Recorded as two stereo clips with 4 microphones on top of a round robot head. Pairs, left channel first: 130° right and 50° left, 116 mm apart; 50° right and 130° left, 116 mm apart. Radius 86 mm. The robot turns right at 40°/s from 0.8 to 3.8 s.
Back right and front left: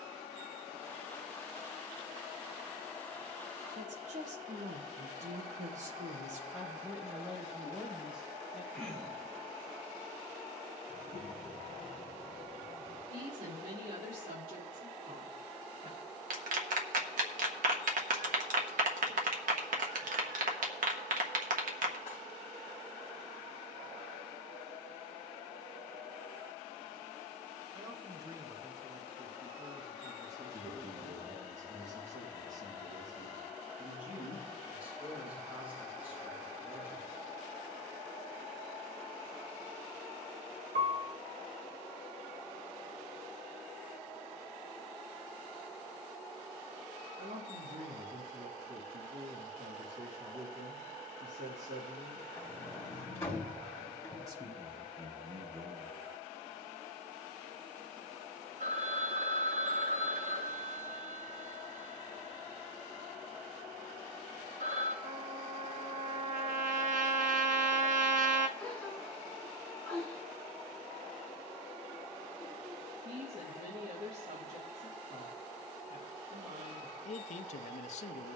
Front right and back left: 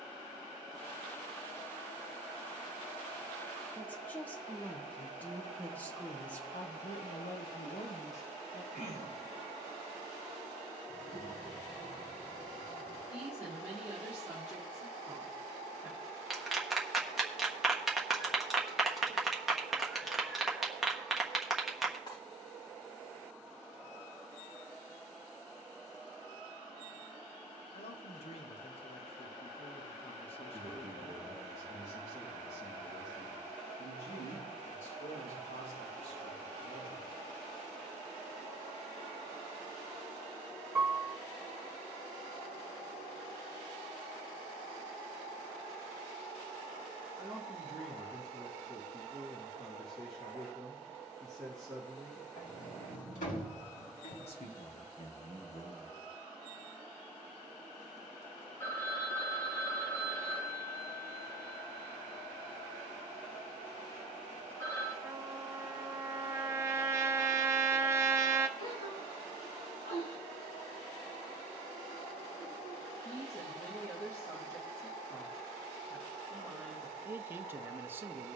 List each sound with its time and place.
3.8 s a woman speaking: 25° left, 1.6 m
6.5 s a woman speaking: 30° right, 1.7 m
8.7 s throat clearing: 50° right, 7.5 m
10.9 s a child speaking: 10° right, 6.5 m
13.1 s a woman speaking: 50° left, 2 m
16.3 s a clap: 40° left, 1.4 m
22.1 s cutlery clinking: 100° right, 1.7 m
27.7 s a man speaking: 10° right, 1.0 m
30.5 s a man speaking: 15° left, 3 m
33.8 s a man speaking: 30° right, 7.5 m
40.8 s a piano: 45° left, 1.1 m
47.2 s a man speaking: 30° left, 3 m
52.4 s a sliding door: 60° right, 3 m
54.3 s a man speaking: 10° right, 1.6 m
58.6 s a phone ringing: 20° left, 1.5 m
65.0 s a trumpet: 60° left, 0.9 m
68.6 s a gasp: 55° right, 7 m
73.0 s a woman speaking: 20° left, 3.5 m
77.0 s a man speaking: 155° right, 0.6 m